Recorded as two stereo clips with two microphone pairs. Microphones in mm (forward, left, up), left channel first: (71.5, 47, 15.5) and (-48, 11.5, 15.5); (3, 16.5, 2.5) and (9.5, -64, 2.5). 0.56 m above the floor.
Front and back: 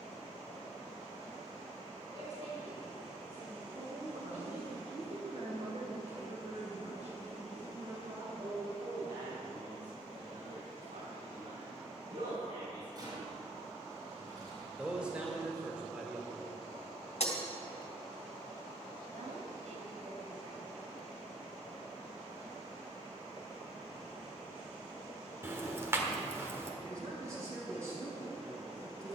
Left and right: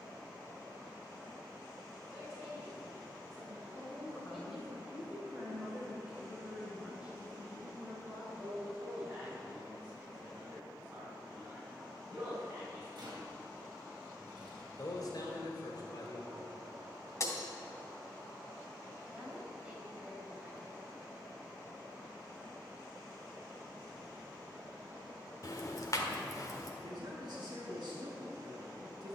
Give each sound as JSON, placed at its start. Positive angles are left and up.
{"t": 2.1, "sound": "a woman speaking", "azimuth_deg": -170, "distance_m": 4.5}
{"t": 3.8, "sound": "a woman speaking", "azimuth_deg": -160, "distance_m": 3.0}
{"t": 8.3, "sound": "a man speaking", "azimuth_deg": -150, "distance_m": 4.5}
{"t": 12.9, "sound": "a rattle", "azimuth_deg": -110, "distance_m": 4.0}
{"t": 14.8, "sound": "a man speaking", "azimuth_deg": 115, "distance_m": 3.0}
{"t": 17.2, "sound": "breaking glass", "azimuth_deg": 45, "distance_m": 1.8}
{"t": 19.1, "sound": "a woman speaking", "azimuth_deg": -155, "distance_m": 3.0}
{"t": 25.4, "sound": "ticking", "azimuth_deg": 130, "distance_m": 1.5}
{"t": 26.8, "sound": "a man speaking", "azimuth_deg": -105, "distance_m": 3.5}